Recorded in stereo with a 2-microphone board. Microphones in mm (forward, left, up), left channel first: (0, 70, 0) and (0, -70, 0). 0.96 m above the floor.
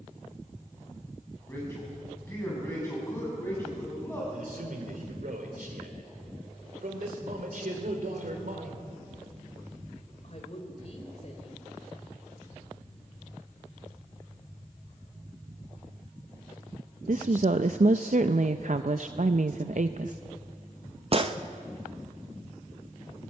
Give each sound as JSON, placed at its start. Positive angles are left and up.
{"t": 1.5, "sound": "a man speaking", "side_deg": 15, "distance_m": 7.5}
{"t": 4.3, "sound": "a man speaking", "side_deg": -75, "distance_m": 3.5}
{"t": 10.2, "sound": "a woman speaking", "side_deg": 50, "distance_m": 3.5}
{"t": 17.1, "sound": "a woman speaking", "side_deg": -60, "distance_m": 0.5}
{"t": 21.1, "sound": "a gunshot", "side_deg": -45, "distance_m": 0.7}